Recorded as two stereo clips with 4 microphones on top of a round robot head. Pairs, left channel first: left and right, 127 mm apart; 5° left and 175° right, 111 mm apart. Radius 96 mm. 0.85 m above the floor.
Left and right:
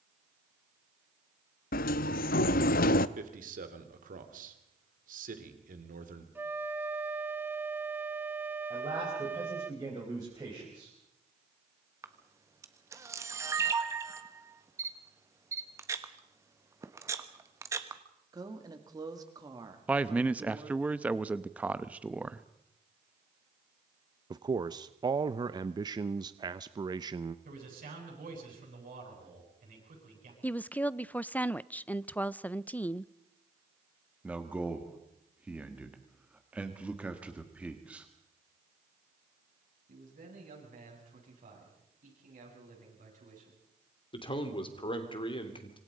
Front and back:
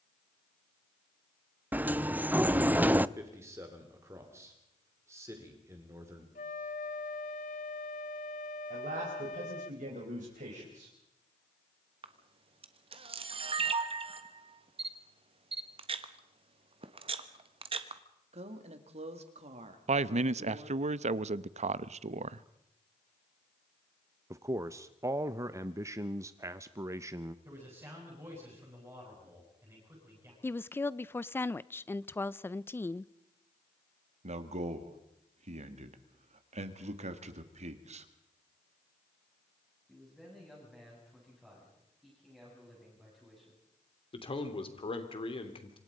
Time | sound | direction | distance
1.7 | a sliding door | 110° left | 0.6 m
3.2 | a man speaking | 105° right | 2.5 m
6.3 | a flute | 20° right | 1.1 m
8.7 | a man speaking | 160° right | 4.5 m
12.0 | a camera shutter | 155° right | 1.3 m
18.3 | a woman speaking | 155° right | 2 m
19.9 | a man speaking | 170° right | 0.7 m
24.3 | a man speaking | 125° right | 0.7 m
27.4 | a man speaking | 100° right | 9 m
30.4 | a woman speaking | 35° left | 0.5 m
34.2 | a man speaking | 170° right | 1.9 m
39.9 | a man speaking | 85° right | 9 m
44.1 | a man speaking | 40° left | 3 m